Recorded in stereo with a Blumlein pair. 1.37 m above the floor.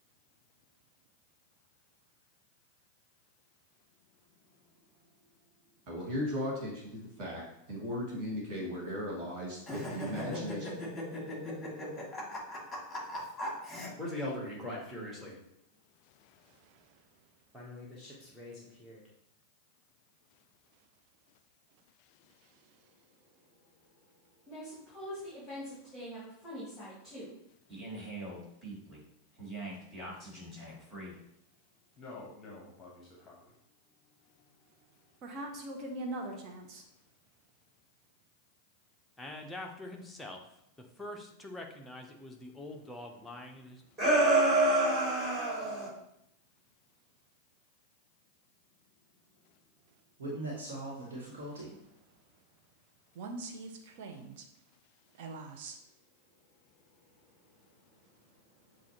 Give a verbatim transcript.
I will here draw attention to the fact, in order to indicate where error lies in the imagination. Where's the elder? He cried furiously. Finally, the ship's rays appeared. And I suppose the events of today have a funny side, too. He inhaled deeply and yanked the oxygen tank free. No, no, Bobby said hotly. Perhaps you'll give me another chance. And after himself, the first to recognize it was the old dog lying in his... Wouldn't that solve the difficulty? Once he is claimed, alas.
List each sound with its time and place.
5.9 s a man speaking: 40° right, 2 m
9.7 s laughter: 10° left, 2.5 m
14.0 s a man speaking: 10° right, 1.8 m
17.5 s a man speaking: 5° right, 1.0 m
24.5 s a woman speaking: 5° left, 2 m
27.7 s a man speaking: 25° right, 2.5 m
32.0 s a man speaking: 20° left, 1.2 m
35.2 s a woman speaking: 35° right, 0.8 m
39.2 s a man speaking: 5° left, 0.7 m
44.0 s a shout: 20° right, 2.5 m
50.2 s a man speaking: 60° right, 1.3 m
53.1 s a woman speaking: 50° right, 0.7 m